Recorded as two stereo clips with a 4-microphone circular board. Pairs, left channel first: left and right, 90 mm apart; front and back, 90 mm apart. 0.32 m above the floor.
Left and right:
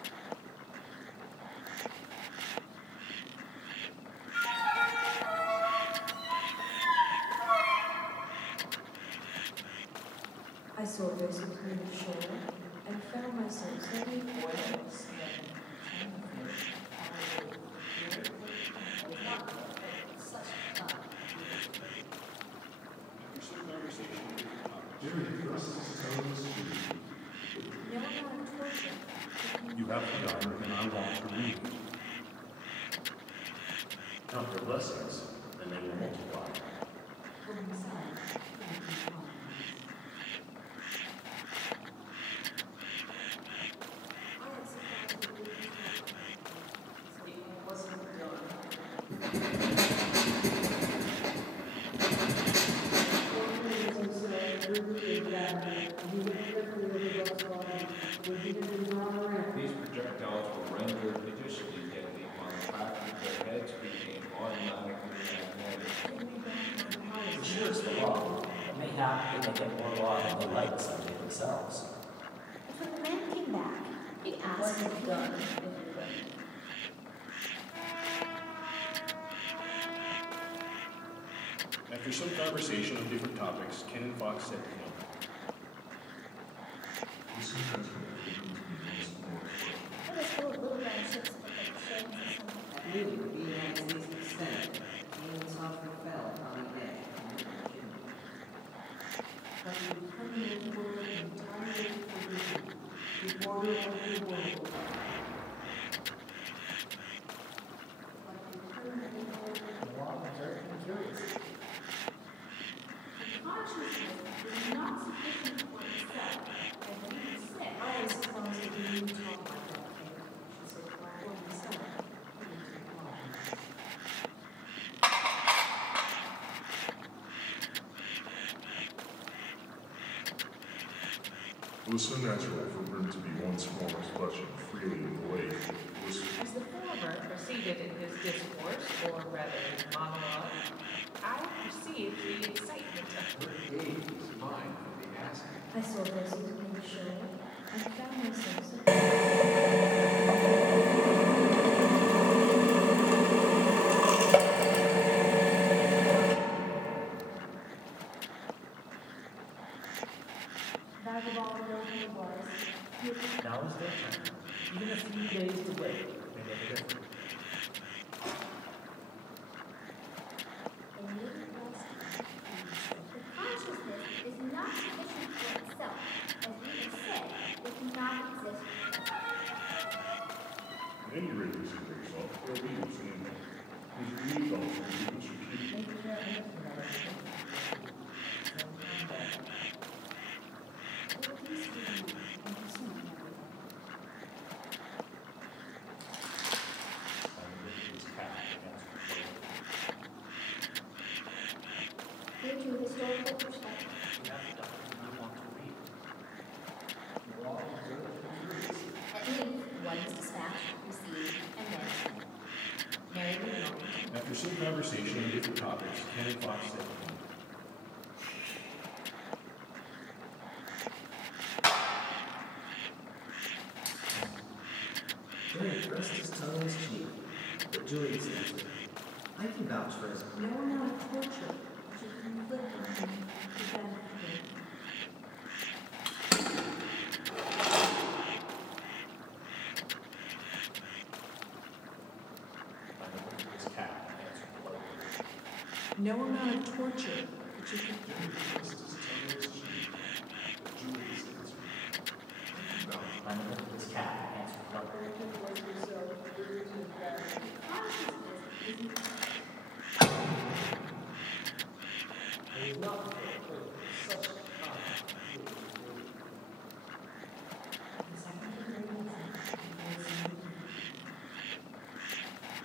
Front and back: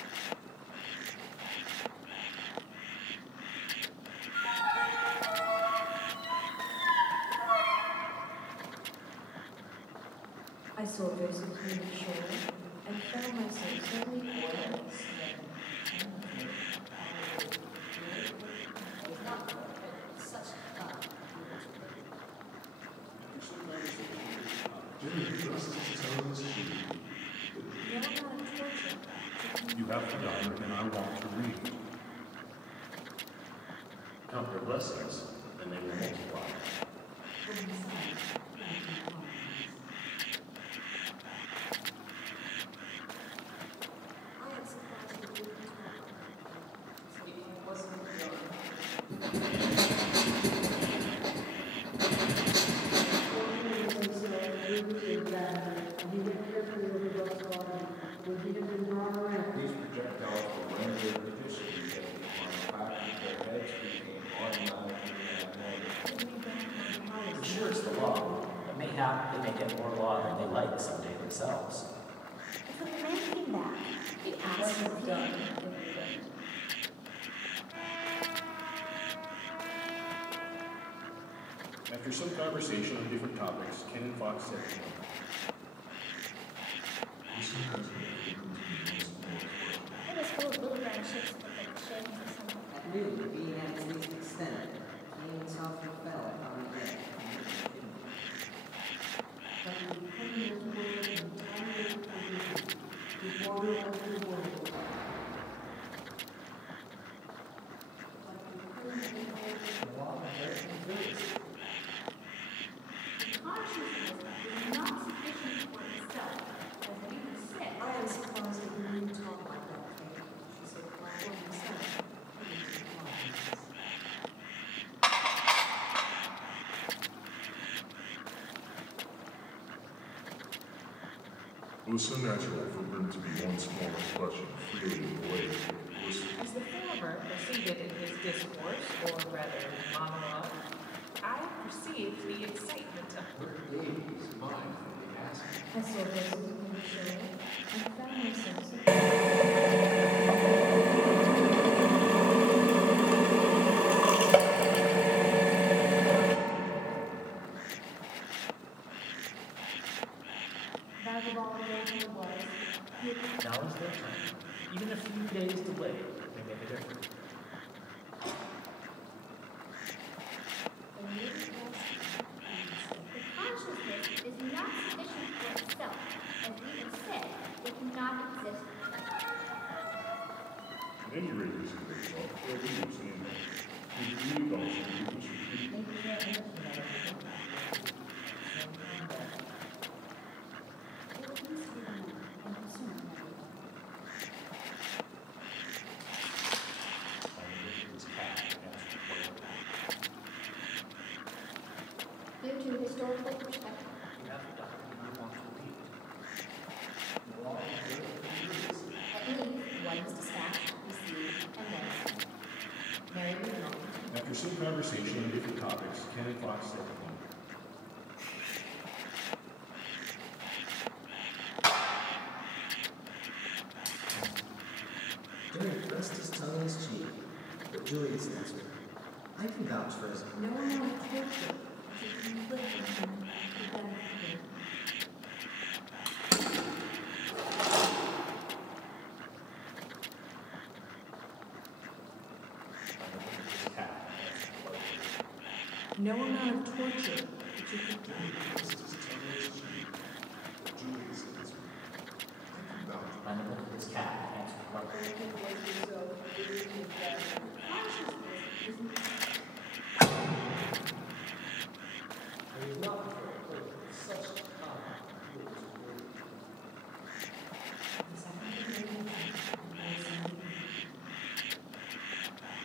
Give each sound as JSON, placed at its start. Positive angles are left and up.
{"t": 4.3, "sound": "a violin", "azimuth_deg": -5, "distance_m": 1.3}
{"t": 10.8, "sound": "a woman speaking", "azimuth_deg": 60, "distance_m": 1.1}
{"t": 14.3, "sound": "a woman speaking", "azimuth_deg": 180, "distance_m": 3.0}
{"t": 19.0, "sound": "a man speaking", "azimuth_deg": -95, "distance_m": 2.5}
{"t": 23.2, "sound": "a man speaking", "azimuth_deg": -10, "distance_m": 2.5}
{"t": 25.0, "sound": "a man speaking", "azimuth_deg": -85, "distance_m": 3.5}
{"t": 27.8, "sound": "a woman speaking", "azimuth_deg": -145, "distance_m": 1.6}
{"t": 29.8, "sound": "a man speaking", "azimuth_deg": 45, "distance_m": 1.1}
{"t": 34.3, "sound": "a man speaking", "azimuth_deg": -130, "distance_m": 1.2}
{"t": 37.5, "sound": "a woman speaking", "azimuth_deg": 25, "distance_m": 1.9}
{"t": 44.4, "sound": "a woman speaking", "azimuth_deg": 95, "distance_m": 1.6}
{"t": 47.2, "sound": "a woman speaking", "azimuth_deg": -140, "distance_m": 3.0}
{"t": 49.1, "sound": "breathing", "azimuth_deg": -145, "distance_m": 1.0}
{"t": 53.3, "sound": "a woman speaking", "azimuth_deg": -75, "distance_m": 2.5}
{"t": 59.5, "sound": "a man speaking", "azimuth_deg": 175, "distance_m": 1.6}
{"t": 66.0, "sound": "a woman speaking", "azimuth_deg": -60, "distance_m": 1.3}
{"t": 67.4, "sound": "a man speaking", "azimuth_deg": -75, "distance_m": 2.0}
{"t": 72.7, "sound": "a woman speaking", "azimuth_deg": -135, "distance_m": 1.1}
{"t": 74.2, "sound": "a woman speaking", "azimuth_deg": 155, "distance_m": 1.6}
{"t": 77.7, "sound": "a trumpet", "azimuth_deg": 95, "distance_m": 1.5}
{"t": 81.9, "sound": "a man speaking", "azimuth_deg": 180, "distance_m": 1.0}
{"t": 87.3, "sound": "a man speaking", "azimuth_deg": 10, "distance_m": 3.0}
{"t": 90.1, "sound": "a woman speaking", "azimuth_deg": 105, "distance_m": 0.9}
{"t": 92.7, "sound": "a man speaking", "azimuth_deg": -50, "distance_m": 3.0}
{"t": 99.6, "sound": "a woman speaking", "azimuth_deg": -175, "distance_m": 2.5}
{"t": 104.7, "sound": "an explosion", "azimuth_deg": -145, "distance_m": 3.0}
{"t": 108.3, "sound": "a woman speaking", "azimuth_deg": -10, "distance_m": 3.0}
{"t": 109.8, "sound": "a man speaking", "azimuth_deg": 155, "distance_m": 1.9}
{"t": 113.2, "sound": "a woman speaking", "azimuth_deg": -105, "distance_m": 3.0}
{"t": 117.8, "sound": "a woman speaking", "azimuth_deg": 35, "distance_m": 1.5}
{"t": 121.2, "sound": "a woman speaking", "azimuth_deg": 100, "distance_m": 1.1}
{"t": 125.0, "sound": "dishes clattering", "azimuth_deg": -60, "distance_m": 0.7}
{"t": 131.9, "sound": "a man speaking", "azimuth_deg": -15, "distance_m": 1.0}
{"t": 136.4, "sound": "a woman speaking", "azimuth_deg": -30, "distance_m": 1.0}
{"t": 143.3, "sound": "a man speaking", "azimuth_deg": 10, "distance_m": 2.5}
{"t": 145.7, "sound": "a woman speaking", "azimuth_deg": 5, "distance_m": 1.2}
{"t": 148.9, "sound": "a drill", "azimuth_deg": -130, "distance_m": 0.8}
{"t": 161.0, "sound": "a woman speaking", "azimuth_deg": -40, "distance_m": 1.8}
{"t": 163.4, "sound": "a man speaking", "azimuth_deg": -55, "distance_m": 1.0}
{"t": 168.2, "sound": "crushing", "azimuth_deg": 30, "distance_m": 2.5}
{"t": 171.0, "sound": "a woman speaking", "azimuth_deg": 105, "distance_m": 1.0}
{"t": 173.1, "sound": "a woman speaking", "azimuth_deg": 65, "distance_m": 1.4}
{"t": 178.8, "sound": "a violin", "azimuth_deg": -145, "distance_m": 1.1}
{"t": 181.1, "sound": "a man speaking", "azimuth_deg": -50, "distance_m": 0.9}
{"t": 185.7, "sound": "a woman speaking", "azimuth_deg": -50, "distance_m": 2.5}
{"t": 191.2, "sound": "a woman speaking", "azimuth_deg": 60, "distance_m": 1.4}
{"t": 196.0, "sound": "crumpling", "azimuth_deg": -80, "distance_m": 1.2}
{"t": 197.4, "sound": "a man speaking", "azimuth_deg": 75, "distance_m": 1.0}
{"t": 202.4, "sound": "a woman speaking", "azimuth_deg": 110, "distance_m": 1.0}
{"t": 204.2, "sound": "a man speaking", "azimuth_deg": -15, "distance_m": 1.1}
{"t": 207.2, "sound": "a man speaking", "azimuth_deg": -40, "distance_m": 3.5}
{"t": 209.1, "sound": "a woman speaking", "azimuth_deg": 180, "distance_m": 1.8}
{"t": 214.1, "sound": "a man speaking", "azimuth_deg": 30, "distance_m": 1.8}
{"t": 218.2, "sound": "cutlery clinking", "azimuth_deg": -50, "distance_m": 1.9}
{"t": 221.6, "sound": "a clap", "azimuth_deg": 30, "distance_m": 1.6}
{"t": 223.8, "sound": "a hiss", "azimuth_deg": -130, "distance_m": 1.0}
{"t": 225.5, "sound": "a man speaking", "azimuth_deg": 155, "distance_m": 2.0}
{"t": 230.3, "sound": "a woman speaking", "azimuth_deg": 45, "distance_m": 2.0}
{"t": 236.1, "sound": "crushing", "azimuth_deg": -165, "distance_m": 0.8}
{"t": 243.0, "sound": "a man speaking", "azimuth_deg": -135, "distance_m": 1.6}
{"t": 246.0, "sound": "a woman speaking", "azimuth_deg": -165, "distance_m": 0.8}
{"t": 248.1, "sound": "a man speaking", "azimuth_deg": -150, "distance_m": 1.9}
{"t": 253.2, "sound": "a man speaking", "azimuth_deg": -120, "distance_m": 1.7}
{"t": 254.9, "sound": "a woman speaking", "azimuth_deg": 25, "distance_m": 1.4}
{"t": 257.4, "sound": "a woman speaking", "azimuth_deg": 35, "distance_m": 1.8}
{"t": 259.0, "sound": "a rattle", "azimuth_deg": 55, "distance_m": 0.5}
{"t": 262.5, "sound": "a man speaking", "azimuth_deg": -170, "distance_m": 3.0}
{"t": 268.0, "sound": "a woman speaking", "azimuth_deg": -85, "distance_m": 1.9}